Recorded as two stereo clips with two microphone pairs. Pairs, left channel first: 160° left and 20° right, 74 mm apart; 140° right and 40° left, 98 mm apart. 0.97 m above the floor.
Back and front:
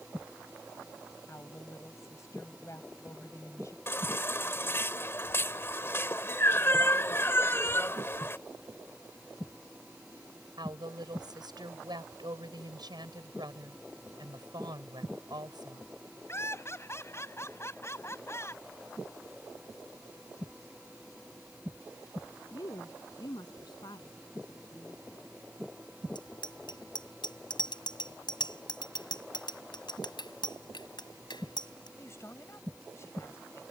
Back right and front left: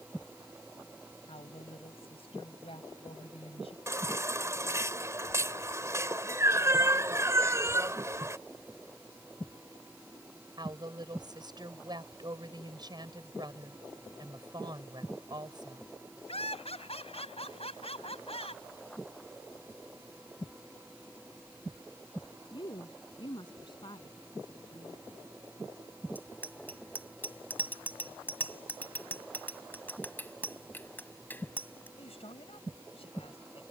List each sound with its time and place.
1.3 s a woman speaking: 155° right
3.9 s a baby crying: 100° left
10.6 s a woman speaking: 5° right
16.3 s laughter: 145° right
22.5 s a woman speaking: straight behind
26.1 s a bicycle bell: 150° left
32.0 s a man speaking: 150° right